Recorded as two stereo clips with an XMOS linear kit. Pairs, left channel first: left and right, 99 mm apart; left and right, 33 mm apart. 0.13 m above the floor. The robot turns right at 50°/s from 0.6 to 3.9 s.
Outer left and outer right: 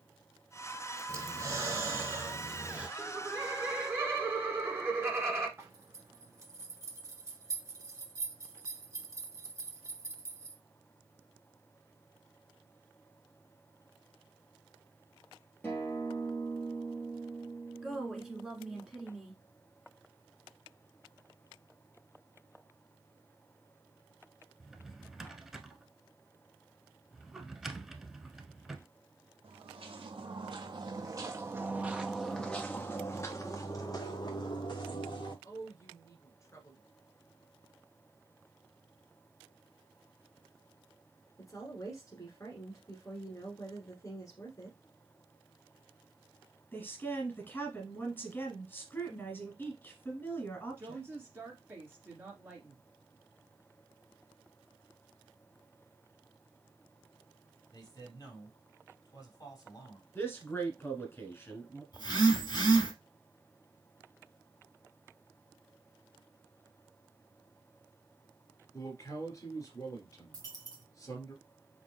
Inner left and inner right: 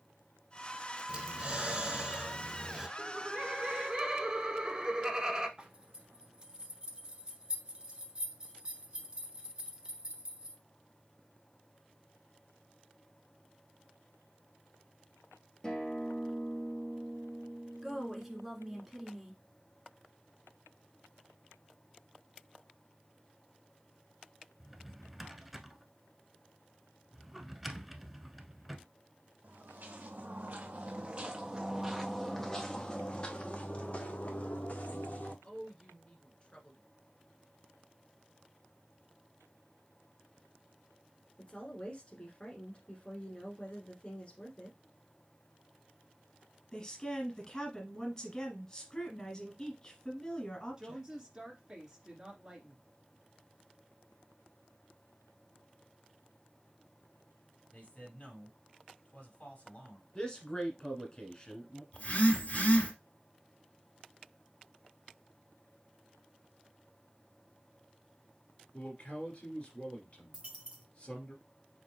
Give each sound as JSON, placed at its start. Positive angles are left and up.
{"t": 1.1, "sound": "breathing", "azimuth_deg": -110, "distance_m": 0.7}
{"t": 3.0, "sound": "laughter", "side_deg": -10, "distance_m": 1.4}
{"t": 5.6, "sound": "a zipper", "side_deg": -30, "distance_m": 1.2}
{"t": 15.6, "sound": "a guitar", "side_deg": 20, "distance_m": 1.5}
{"t": 17.8, "sound": "a woman speaking", "side_deg": -5, "distance_m": 1.6}
{"t": 24.6, "sound": "a drawer", "side_deg": -5, "distance_m": 0.7}
{"t": 29.4, "sound": "footsteps", "side_deg": -70, "distance_m": 1.6}
{"t": 35.4, "sound": "a woman speaking", "side_deg": 30, "distance_m": 1.5}
{"t": 41.4, "sound": "a woman speaking", "side_deg": 35, "distance_m": 1.4}
{"t": 46.7, "sound": "a woman speaking", "side_deg": 20, "distance_m": 1.4}
{"t": 50.8, "sound": "a woman speaking", "side_deg": -20, "distance_m": 1.9}
{"t": 57.7, "sound": "a man speaking", "side_deg": 40, "distance_m": 3.5}
{"t": 60.1, "sound": "a man speaking", "side_deg": 25, "distance_m": 1.4}
{"t": 61.9, "sound": "a phone buzzing", "side_deg": 45, "distance_m": 3.0}
{"t": 68.7, "sound": "a man speaking", "side_deg": 35, "distance_m": 2.5}
{"t": 70.3, "sound": "a dropped coin", "side_deg": -40, "distance_m": 0.8}